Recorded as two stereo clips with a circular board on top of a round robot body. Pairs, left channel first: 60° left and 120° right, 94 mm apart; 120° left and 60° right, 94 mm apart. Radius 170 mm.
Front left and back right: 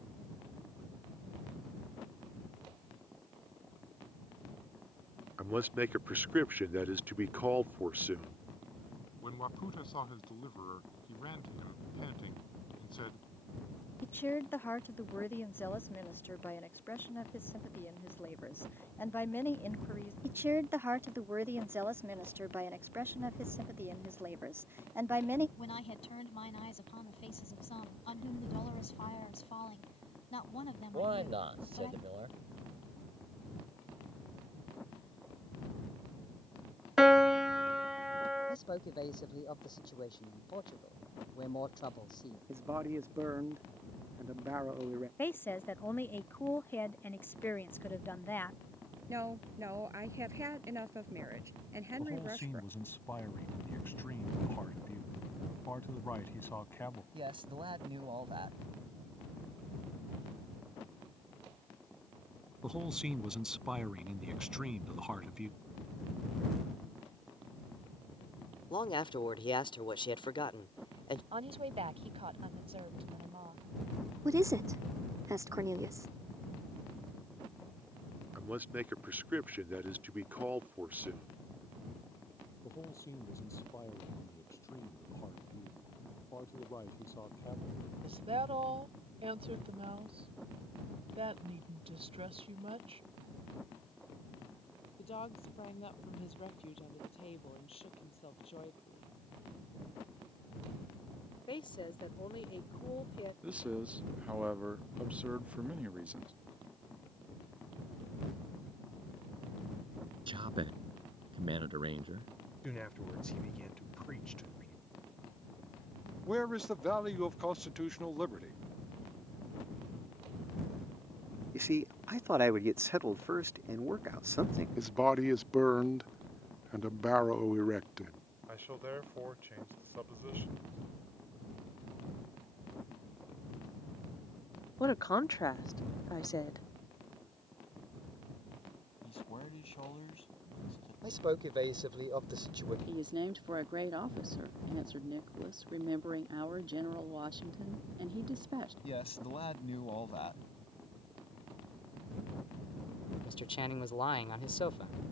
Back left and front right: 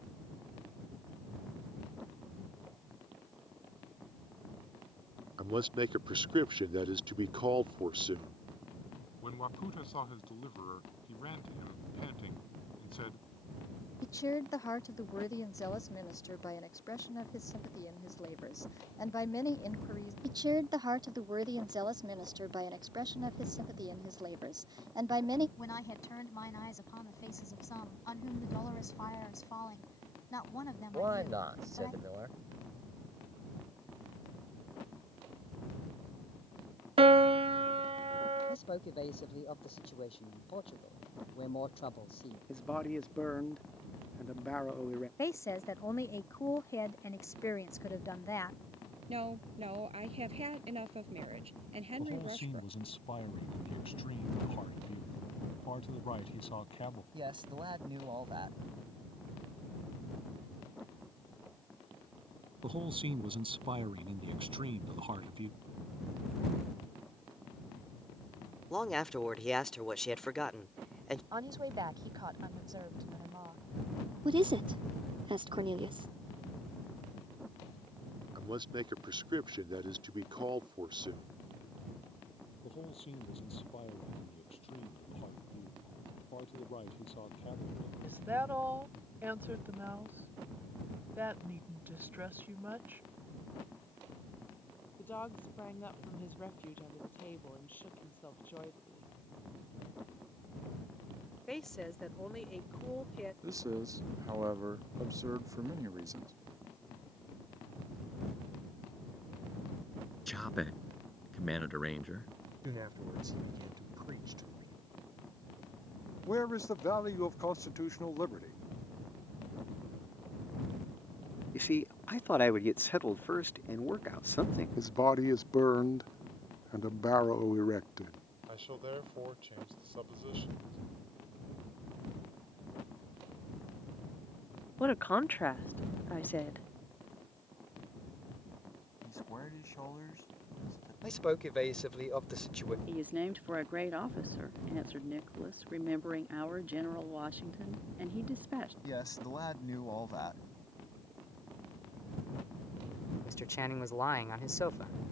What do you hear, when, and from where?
5.4 s a man speaking: 50° right
9.2 s a man speaking: 95° left
14.0 s a woman speaking: 110° left
20.2 s a woman speaking: 65° right
25.6 s a woman speaking: 65° left
30.9 s a man speaking: 115° right
37.0 s a piano: 35° right
38.5 s a man speaking: 105° left
42.5 s a man speaking: 165° right
45.2 s a woman speaking: 105° left
49.1 s a woman speaking: 60° right
52.0 s a man speaking: 125° left
57.1 s a man speaking: 90° right
62.6 s a man speaking: 35° right
68.7 s a man speaking: 35° left
71.3 s a woman speaking: 105° right
74.2 s a woman speaking: 70° right
78.3 s a man speaking: 50° right
82.6 s a man speaking: 120° left
88.0 s a woman speaking: 130° right
95.0 s a woman speaking: 50° left
101.5 s a woman speaking: 35° left
103.4 s a man speaking: 50° right
110.3 s a man speaking: 150° right
112.6 s a man speaking: 20° right
116.3 s a man speaking: 155° left
121.5 s a man speaking: 175° right
124.8 s a man speaking: 150° left
128.5 s a man speaking: 55° right
134.8 s a woman speaking: 60° left
139.0 s a man speaking: 60° left
141.0 s a man speaking: 155° right
142.9 s a woman speaking: 130° right
148.8 s a man speaking: 70° left
153.2 s a man speaking: 65° left